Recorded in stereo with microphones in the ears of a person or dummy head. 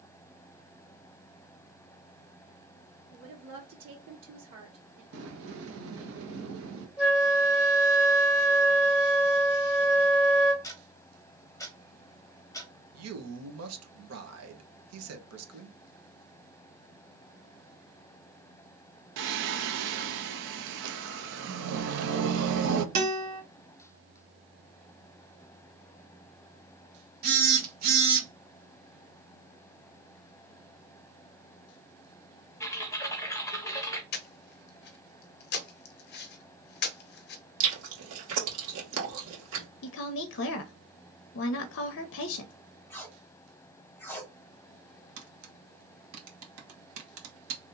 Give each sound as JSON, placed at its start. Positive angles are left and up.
{"t": 3.1, "sound": "a woman speaking", "side_deg": -65, "distance_m": 1.8}
{"t": 5.1, "sound": "a sliding door", "side_deg": -65, "distance_m": 1.1}
{"t": 7.0, "sound": "a flute", "side_deg": -10, "distance_m": 1.3}
{"t": 10.6, "sound": "ticking", "side_deg": 15, "distance_m": 0.7}
{"t": 12.9, "sound": "a man speaking", "side_deg": -75, "distance_m": 1.1}
{"t": 19.2, "sound": "singing", "side_deg": -60, "distance_m": 0.7}
{"t": 22.9, "sound": "a guitar", "side_deg": -50, "distance_m": 1.2}
{"t": 27.2, "sound": "a phone buzzing", "side_deg": -55, "distance_m": 1.3}
{"t": 32.6, "sound": "typing on a keyboard", "side_deg": 10, "distance_m": 0.7}
{"t": 34.1, "sound": "breathing", "side_deg": 50, "distance_m": 0.5}
{"t": 37.6, "sound": "chewing", "side_deg": -75, "distance_m": 1.8}
{"t": 39.8, "sound": "a woman speaking", "side_deg": 65, "distance_m": 0.5}
{"t": 42.9, "sound": "tape being pulled", "side_deg": 5, "distance_m": 0.9}
{"t": 45.2, "sound": "tapping", "side_deg": -80, "distance_m": 1.5}